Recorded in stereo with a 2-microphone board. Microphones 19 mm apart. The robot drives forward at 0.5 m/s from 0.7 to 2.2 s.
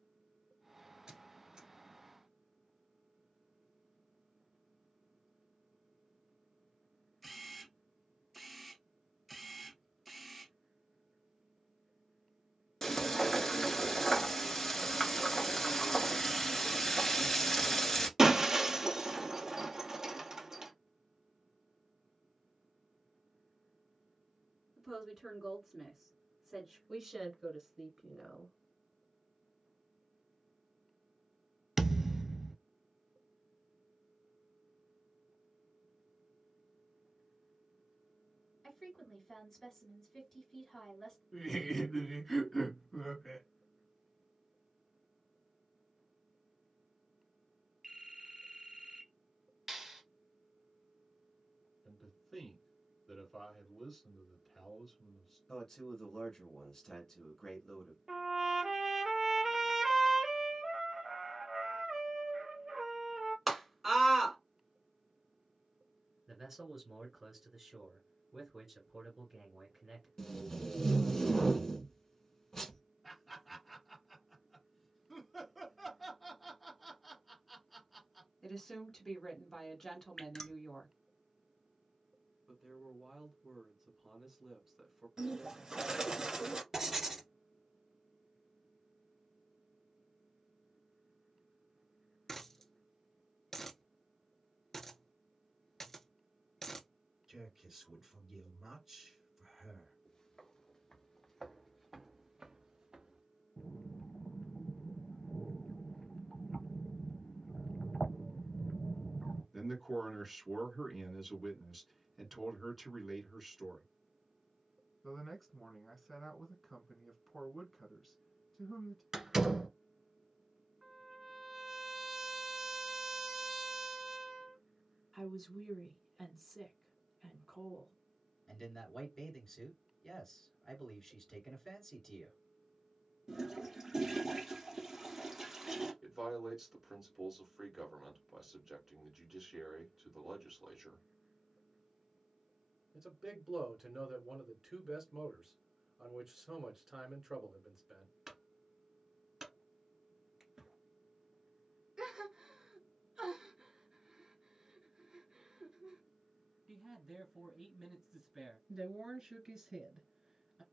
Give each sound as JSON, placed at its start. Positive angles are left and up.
{"t": 1.1, "sound": "a squeak", "side_deg": -55, "distance_m": 1.3}
{"t": 7.2, "sound": "a camera shutter", "side_deg": 0, "distance_m": 0.7}
{"t": 12.8, "sound": "frying", "side_deg": 20, "distance_m": 1.1}
{"t": 18.2, "sound": "breaking glass", "side_deg": -35, "distance_m": 1.0}
{"t": 24.8, "sound": "a woman speaking", "side_deg": -20, "distance_m": 1.6}
{"t": 26.9, "sound": "a woman speaking", "side_deg": -25, "distance_m": 1.2}
{"t": 31.8, "sound": "a thud", "side_deg": -25, "distance_m": 0.6}
{"t": 38.6, "sound": "a woman speaking", "side_deg": 20, "distance_m": 2.0}
{"t": 41.3, "sound": "laughter", "side_deg": 10, "distance_m": 1.3}
{"t": 47.8, "sound": "a phone ringing", "side_deg": -25, "distance_m": 1.5}
{"t": 49.7, "sound": "a clap", "side_deg": -30, "distance_m": 1.8}
{"t": 51.8, "sound": "a man speaking", "side_deg": 0, "distance_m": 1.8}
{"t": 55.5, "sound": "a man speaking", "side_deg": 30, "distance_m": 1.2}
{"t": 58.1, "sound": "a trumpet", "side_deg": -20, "distance_m": 0.8}
{"t": 63.5, "sound": "a scream", "side_deg": -20, "distance_m": 1.8}
{"t": 66.3, "sound": "a man speaking", "side_deg": -20, "distance_m": 1.8}
{"t": 70.2, "sound": "tape being pulled", "side_deg": 25, "distance_m": 1.1}
{"t": 73.0, "sound": "laughter", "side_deg": 0, "distance_m": 2.0}
{"t": 78.4, "sound": "a woman speaking", "side_deg": 20, "distance_m": 1.3}
{"t": 80.2, "sound": "dripping", "side_deg": 35, "distance_m": 0.8}
{"t": 82.5, "sound": "a man speaking", "side_deg": -25, "distance_m": 1.4}
{"t": 85.2, "sound": "a bird", "side_deg": -50, "distance_m": 1.2}
{"t": 86.7, "sound": "writing", "side_deg": -25, "distance_m": 1.8}
{"t": 92.3, "sound": "a dropped coin", "side_deg": 20, "distance_m": 0.7}
{"t": 97.3, "sound": "a man speaking", "side_deg": -25, "distance_m": 1.9}
{"t": 100.0, "sound": "footsteps", "side_deg": 45, "distance_m": 1.2}
{"t": 103.6, "sound": "breathing", "side_deg": 30, "distance_m": 0.5}
{"t": 109.5, "sound": "a man speaking", "side_deg": -5, "distance_m": 1.2}
{"t": 115.0, "sound": "a man speaking", "side_deg": 5, "distance_m": 1.0}
{"t": 119.1, "sound": "a door slam", "side_deg": -35, "distance_m": 1.5}
{"t": 120.8, "sound": "a trumpet", "side_deg": -25, "distance_m": 1.8}
{"t": 125.1, "sound": "a woman speaking", "side_deg": 0, "distance_m": 1.0}
{"t": 128.5, "sound": "a man speaking", "side_deg": 25, "distance_m": 2.0}
{"t": 133.3, "sound": "a toilet flushing", "side_deg": -30, "distance_m": 1.2}
{"t": 136.0, "sound": "a man speaking", "side_deg": -30, "distance_m": 1.7}
{"t": 142.9, "sound": "a man speaking", "side_deg": -35, "distance_m": 1.4}
{"t": 148.3, "sound": "a clunk", "side_deg": -30, "distance_m": 1.1}
{"t": 150.4, "sound": "a splash", "side_deg": -30, "distance_m": 1.2}
{"t": 152.0, "sound": "a gasp", "side_deg": -55, "distance_m": 0.6}
{"t": 156.7, "sound": "a man speaking", "side_deg": -35, "distance_m": 1.7}
{"t": 158.7, "sound": "a woman speaking", "side_deg": -40, "distance_m": 1.5}